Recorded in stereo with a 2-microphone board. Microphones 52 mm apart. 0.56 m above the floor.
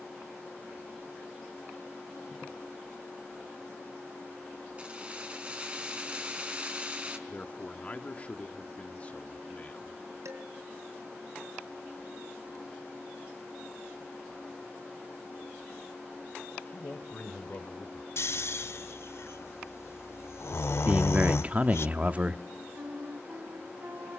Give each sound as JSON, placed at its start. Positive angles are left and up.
{"t": 4.8, "sound": "keys jangling", "side_deg": -25, "distance_m": 4.0}
{"t": 7.3, "sound": "a man speaking", "side_deg": 30, "distance_m": 1.2}
{"t": 10.2, "sound": "dishes clattering", "side_deg": -75, "distance_m": 3.0}
{"t": 16.6, "sound": "a man speaking", "side_deg": 45, "distance_m": 2.5}
{"t": 18.2, "sound": "snoring", "side_deg": 60, "distance_m": 0.5}
{"t": 20.9, "sound": "a man speaking", "side_deg": -30, "distance_m": 0.9}
{"t": 22.7, "sound": "a flute", "side_deg": -60, "distance_m": 1.2}